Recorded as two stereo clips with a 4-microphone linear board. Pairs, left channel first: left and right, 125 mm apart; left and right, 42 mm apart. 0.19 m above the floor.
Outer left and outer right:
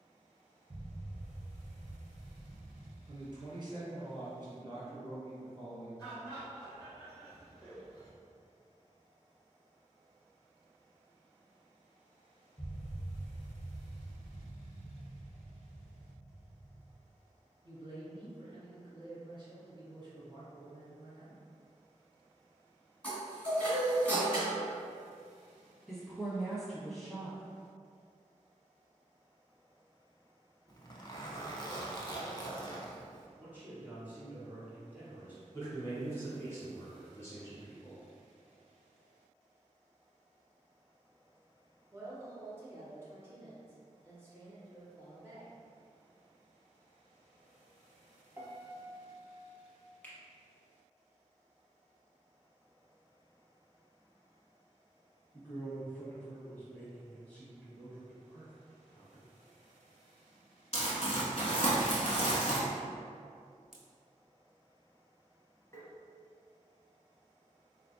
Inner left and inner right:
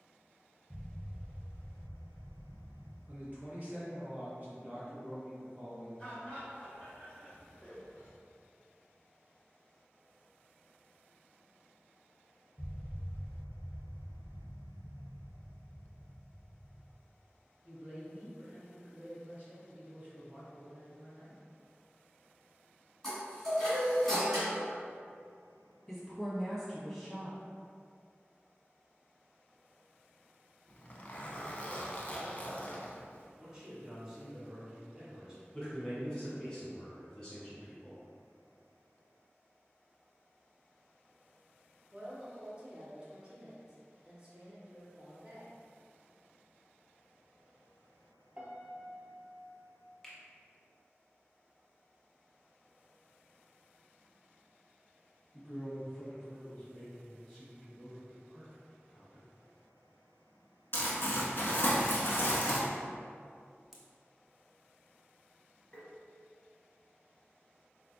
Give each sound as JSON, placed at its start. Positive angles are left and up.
{"t": 0.7, "sound": "an explosion", "side_deg": -55, "distance_m": 0.9}
{"t": 3.1, "sound": "a man speaking", "side_deg": -35, "distance_m": 1.5}
{"t": 6.0, "sound": "laughter", "side_deg": 30, "distance_m": 1.8}
{"t": 12.6, "sound": "an explosion", "side_deg": 50, "distance_m": 0.7}
{"t": 17.6, "sound": "a man speaking", "side_deg": -40, "distance_m": 1.5}
{"t": 23.0, "sound": "a chime", "side_deg": 10, "distance_m": 1.9}
{"t": 25.9, "sound": "a woman speaking", "side_deg": 0, "distance_m": 1.1}
{"t": 30.7, "sound": "a zipper", "side_deg": 35, "distance_m": 0.5}
{"t": 33.4, "sound": "a man speaking", "side_deg": -15, "distance_m": 1.4}
{"t": 35.5, "sound": "a man speaking", "side_deg": 20, "distance_m": 1.5}
{"t": 41.9, "sound": "a woman speaking", "side_deg": -20, "distance_m": 1.4}
{"t": 48.4, "sound": "a piano", "side_deg": -20, "distance_m": 0.6}
{"t": 50.0, "sound": "a finger snap", "side_deg": 10, "distance_m": 1.0}
{"t": 55.3, "sound": "a man speaking", "side_deg": 10, "distance_m": 1.3}
{"t": 60.7, "sound": "crumpling", "side_deg": 55, "distance_m": 0.8}
{"t": 63.7, "sound": "a pop", "side_deg": -5, "distance_m": 0.7}
{"t": 65.7, "sound": "tapping", "side_deg": 20, "distance_m": 0.9}